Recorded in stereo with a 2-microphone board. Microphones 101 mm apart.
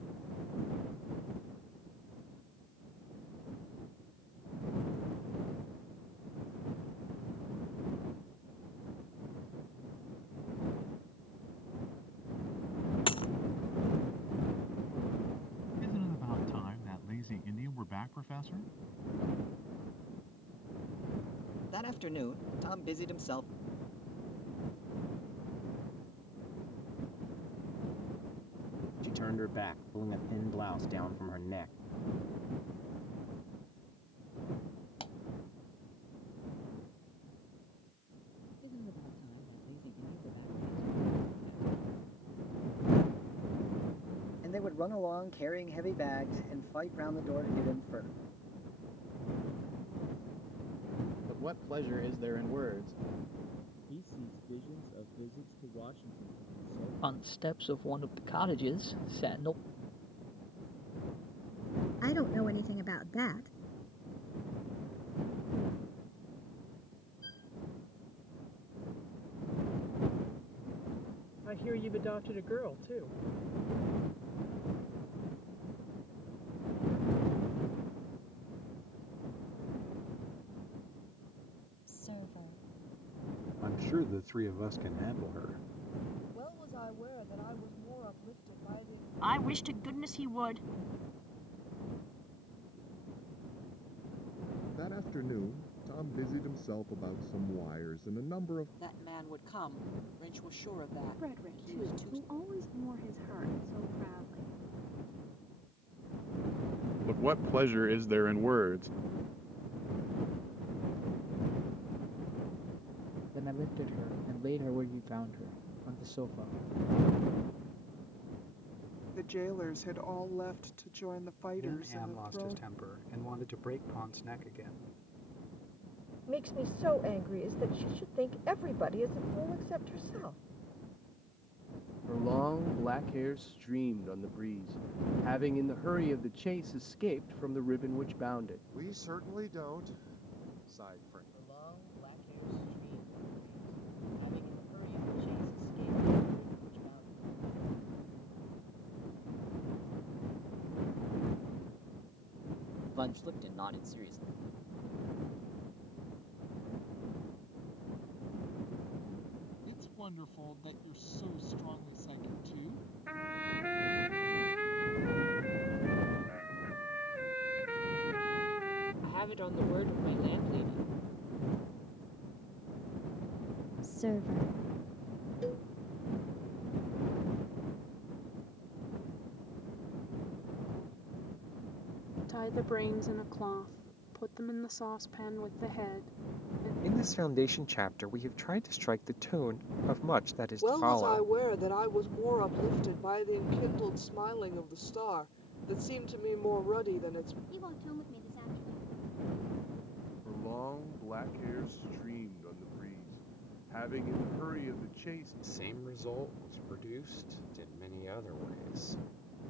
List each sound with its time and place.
13.1 s a dropped coin: 60° left (ahead or behind)
15.8 s a man speaking: 15° left (ahead or behind)
21.7 s a man speaking: 65° left (ahead or behind)
29.0 s a man speaking: 45° left (ahead or behind)
35.0 s a pop: 65° left (ahead or behind)
38.6 s a man speaking: 55° left (ahead or behind)
44.4 s a man speaking: 25° left (ahead or behind)
51.3 s a man speaking: 40° right (ahead or behind)
53.9 s a man speaking: 85° left
57.0 s a man speaking: 50° left (ahead or behind)
62.0 s a woman speaking: 30° left (ahead or behind)
67.2 s a violin: 35° left (ahead or behind)
71.5 s a woman speaking: 20° left (ahead or behind)
81.9 s a woman speaking: 75° left (ahead or behind)
83.6 s a man speaking: 35° right (ahead or behind)
86.3 s a woman speaking: 60° left (ahead or behind)
89.2 s a woman speaking: 5° right (ahead or behind)
94.8 s a man speaking: 40° left (ahead or behind)
98.8 s a woman speaking: 55° left (ahead or behind)
101.2 s a woman speaking: 30° right (ahead or behind)
107.1 s a man speaking: 25° right (ahead or behind)
113.3 s a man speaking: 40° right (ahead or behind)
119.2 s a woman speaking: 20° left (ahead or behind)
121.6 s a man speaking: 20° left (ahead or behind)
126.3 s a woman speaking: 15° right (ahead or behind)
132.1 s a man speaking: 5° left (ahead or behind)
138.7 s a man speaking: 40° right (ahead or behind)
141.3 s a man speaking: 80° left
152.9 s a man speaking: 40° right (ahead or behind)
159.7 s a woman speaking: 75° left (ahead or behind)
163.1 s a trumpet: 15° right (ahead or behind)
169.0 s a woman speaking: 60° left (ahead or behind)
173.8 s a woman speaking: centre (ahead or behind)
175.4 s a cowbell: 5° right (ahead or behind)
182.3 s a woman speaking: 40° left (ahead or behind)
186.8 s a man speaking: 30° left (ahead or behind)
190.6 s a woman speaking: 65° left (ahead or behind)
197.5 s a woman speaking: 55° left (ahead or behind)
200.2 s a man speaking: 25° left (ahead or behind)
205.4 s a man speaking: 30° left (ahead or behind)